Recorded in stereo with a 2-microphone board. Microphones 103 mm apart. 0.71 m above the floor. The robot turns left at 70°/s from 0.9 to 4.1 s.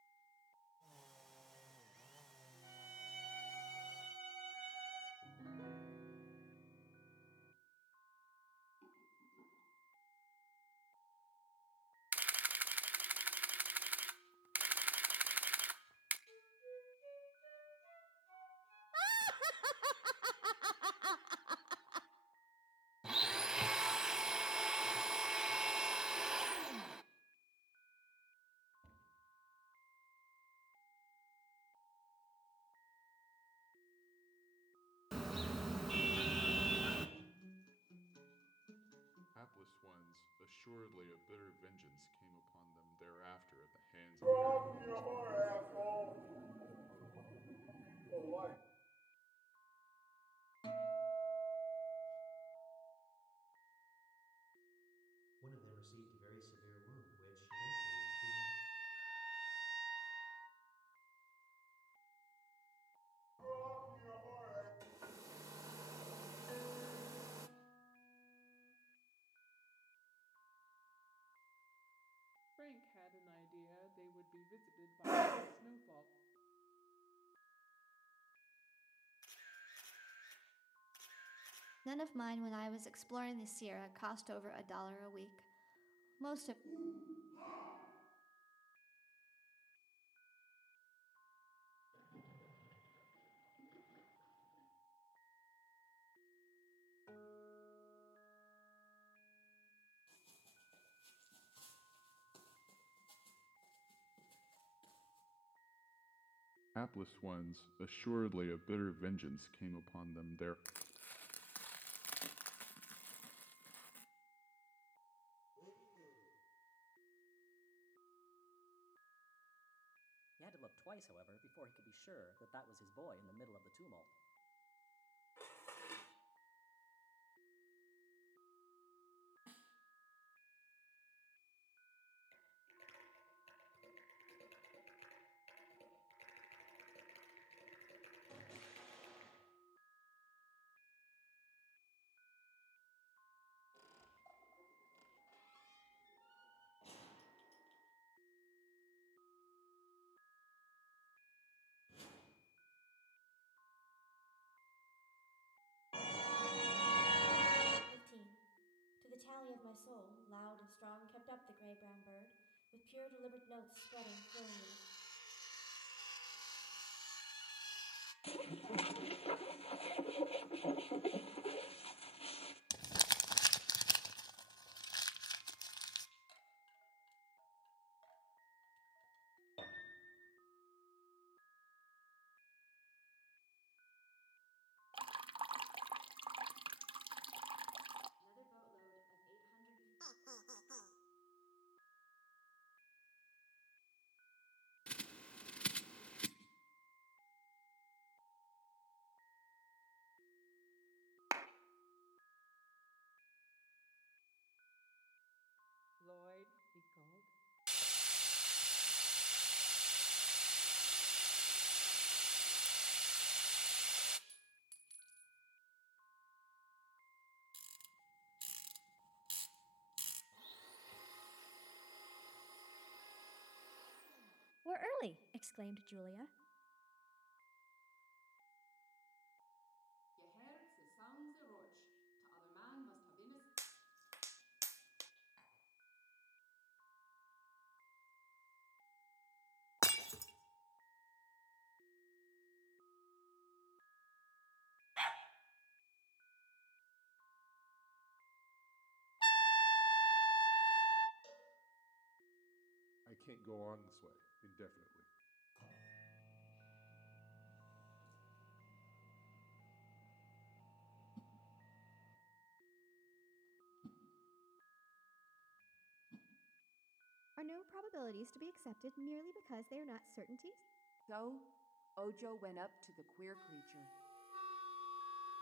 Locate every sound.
2.6 s a violin: 145° right, 7 m; by 5.1 s 115° left, 7 m
5.2 s a piano: 40° right (ahead or behind), 0.9 m
8.8 s a rattle: 85° left, 5 m
12.1 s a camera shutter: 15° right (ahead or behind), 0.6 m
16.3 s a flute: 90° left, 6.5 m
18.9 s laughter: 45° right (ahead or behind), 0.6 m
23.0 s a blender: 5° right (ahead or behind), 0.5 m
28.8 s a cupboard door: 5° right (ahead or behind), 6.5 m
35.1 s a car horn: centre (ahead or behind), 2.5 m
37.2 s a guitar: 45° left (ahead or behind), 5 m
39.4 s a man speaking: 5° left (ahead or behind), 1.8 m
44.2 s a shout: 20° right (ahead or behind), 1.3 m
50.6 s a guitar: 50° left (ahead or behind), 5 m
55.4 s a man speaking: 35° left (ahead or behind), 8 m
57.5 s a trumpet: centre (ahead or behind), 1.8 m
63.4 s a shout: 10° left (ahead or behind), 6.5 m
64.8 s a hair dryer: 35° right (ahead or behind), 1.3 m
66.5 s a guitar: 5° left (ahead or behind), 2.5 m
72.6 s a woman speaking: centre (ahead or behind), 1.6 m
75.0 s a scream: 30° right (ahead or behind), 1.7 m
79.2 s a camera shutter: 35° left (ahead or behind), 5.5 m
81.8 s a woman speaking: centre (ahead or behind), 1.2 m
86.6 s a shout: 65° left (ahead or behind), 7 m
91.9 s a splash: 45° left (ahead or behind), 8 m
97.1 s a guitar: 25° left (ahead or behind), 2 m
100.1 s running footsteps: 65° left (ahead or behind), 8.5 m; by 105.3 s 55° left (ahead or behind), 11.5 m
106.8 s a man speaking: 15° left (ahead or behind), 0.6 m
110.7 s crushing: 15° left (ahead or behind), 0.8 m
115.6 s a blender: 25° left (ahead or behind), 4.5 m
120.4 s a man speaking: 30° left (ahead or behind), 1.2 m
125.4 s dishes clattering: 25° left (ahead or behind), 1.2 m
129.5 s a snare drum: 20° right (ahead or behind), 2.5 m
132.3 s typing on a keyboard: 85° left, 6.5 m
138.3 s an explosion: 5° left (ahead or behind), 5.5 m
143.7 s a squeak: 25° left (ahead or behind), 7 m
146.8 s a gunshot: 80° left, 5.5 m
151.9 s a whoosh: 70° left (ahead or behind), 8.5 m
155.9 s a car horn: 65° left (ahead or behind), 3 m
157.9 s a woman speaking: 60° left (ahead or behind), 3.5 m
163.8 s cutlery clinking: 40° left (ahead or behind), 1.1 m
168.2 s dishes clattering: 75° left (ahead or behind), 0.7 m
172.7 s crumpling: 40° left (ahead or behind), 0.7 m
176.3 s a chime: 55° left (ahead or behind), 3 m
179.6 s a piano: 85° left, 4 m
184.9 s dripping: 55° right (ahead or behind), 0.6 m
188.2 s a woman speaking: 45° left (ahead or behind), 9 m
190.0 s laughter: 10° left (ahead or behind), 1.2 m
194.9 s a bird: 10° left (ahead or behind), 0.7 m
201.3 s a clap: 35° right (ahead or behind), 0.8 m
206.0 s a woman speaking: 10° right (ahead or behind), 2 m
207.7 s frying: 10° right (ahead or behind), 0.9 m
214.3 s a clink: 5° left (ahead or behind), 4.5 m
217.5 s a rattle: 55° right (ahead or behind), 0.9 m
220.3 s a blender: 35° right (ahead or behind), 1.6 m
224.7 s a woman speaking: centre (ahead or behind), 0.5 m
230.2 s a woman speaking: 35° left (ahead or behind), 7.5 m
233.6 s a pop: 30° right (ahead or behind), 0.6 m
235.4 s tapping: 10° left (ahead or behind), 6.5 m
239.8 s breaking glass: 30° left (ahead or behind), 1.4 m
245.0 s a dog barking: 10° right (ahead or behind), 1.9 m
249.2 s a trumpet: 55° left (ahead or behind), 0.7 m
251.2 s a cowbell: 65° left (ahead or behind), 4 m
253.1 s a man speaking: 25° left (ahead or behind), 1.0 m
255.6 s a microwave: 60° left (ahead or behind), 5.5 m
261.2 s a whoosh: 50° left (ahead or behind), 2 m
267.4 s a woman speaking: 25° right (ahead or behind), 0.5 m
271.1 s a woman speaking: 25° right (ahead or behind), 0.9 m
273.3 s a flute: 65° right (ahead or behind), 1.6 m